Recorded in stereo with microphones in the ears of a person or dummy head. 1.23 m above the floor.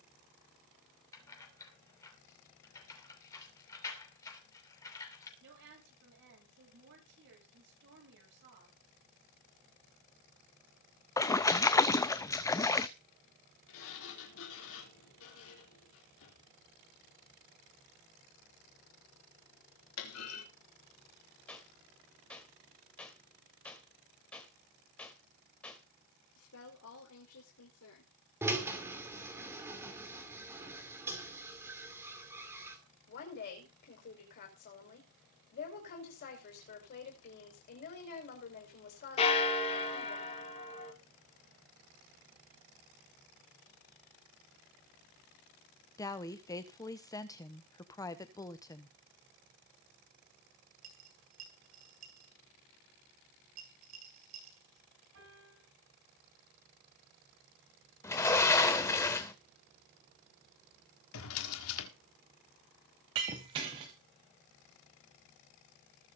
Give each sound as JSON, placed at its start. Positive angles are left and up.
{"t": 1.1, "sound": "keys jangling", "side_deg": 15, "distance_m": 3.0}
{"t": 5.4, "sound": "a woman speaking", "side_deg": -60, "distance_m": 8.0}
{"t": 11.2, "sound": "a splash", "side_deg": 15, "distance_m": 0.8}
{"t": 13.7, "sound": "a sliding door", "side_deg": 75, "distance_m": 3.5}
{"t": 20.0, "sound": "a clunk", "side_deg": 80, "distance_m": 3.0}
{"t": 21.5, "sound": "a gunshot", "side_deg": 5, "distance_m": 1.9}
{"t": 26.4, "sound": "a woman speaking", "side_deg": 80, "distance_m": 4.5}
{"t": 28.4, "sound": "a drill", "side_deg": -15, "distance_m": 3.0}
{"t": 33.1, "sound": "a woman speaking", "side_deg": 50, "distance_m": 5.0}
{"t": 39.2, "sound": "a bell", "side_deg": 30, "distance_m": 1.6}
{"t": 46.0, "sound": "a woman speaking", "side_deg": 20, "distance_m": 1.0}
{"t": 50.8, "sound": "a dropped coin", "side_deg": -40, "distance_m": 1.9}
{"t": 55.1, "sound": "a piano", "side_deg": -70, "distance_m": 9.5}
{"t": 58.0, "sound": "a sliding door", "side_deg": 15, "distance_m": 1.3}
{"t": 61.1, "sound": "a drawer", "side_deg": 75, "distance_m": 1.6}
{"t": 63.1, "sound": "breaking glass", "side_deg": -20, "distance_m": 1.1}